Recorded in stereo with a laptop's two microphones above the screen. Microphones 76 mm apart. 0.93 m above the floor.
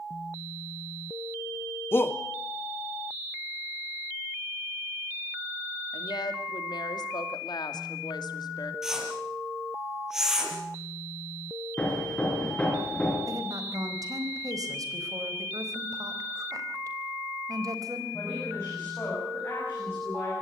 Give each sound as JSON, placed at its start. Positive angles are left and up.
{"t": 1.9, "sound": "a shout", "side_deg": 30, "distance_m": 1.1}
{"t": 5.9, "sound": "a woman speaking", "side_deg": 70, "distance_m": 2.5}
{"t": 8.8, "sound": "a whoosh", "side_deg": -5, "distance_m": 5.5}
{"t": 11.8, "sound": "hammering", "side_deg": 15, "distance_m": 3.5}
{"t": 13.3, "sound": "a woman speaking", "side_deg": -50, "distance_m": 4.0}
{"t": 18.1, "sound": "a woman speaking", "side_deg": 30, "distance_m": 7.5}